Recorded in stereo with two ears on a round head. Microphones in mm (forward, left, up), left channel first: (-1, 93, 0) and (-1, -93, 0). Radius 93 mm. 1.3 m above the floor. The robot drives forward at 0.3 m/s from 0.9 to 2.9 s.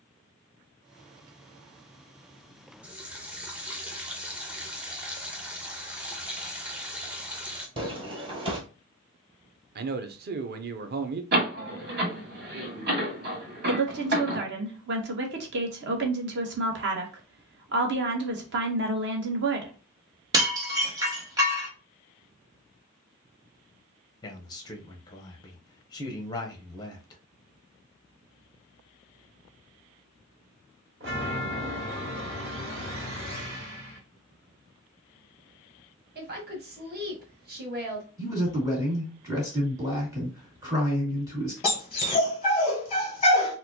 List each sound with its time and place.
2.8 s a running tap: 5° right (ahead or behind), 0.7 m
7.8 s footsteps: 25° right (ahead or behind), 1.5 m
9.8 s a man speaking: 50° right (ahead or behind), 0.5 m
11.3 s a door slam: 50° right (ahead or behind), 1.5 m
13.7 s a woman speaking: 55° right (ahead or behind), 0.9 m
20.3 s dishes clattering: 20° right (ahead or behind), 1.3 m
24.2 s a man speaking: 20° left (ahead or behind), 0.8 m
31.0 s a chime: 60° right (ahead or behind), 2 m
36.1 s a woman speaking: 50° right (ahead or behind), 1.5 m
38.2 s a man speaking: 15° right (ahead or behind), 2 m
41.6 s a dog barking: 25° left (ahead or behind), 2 m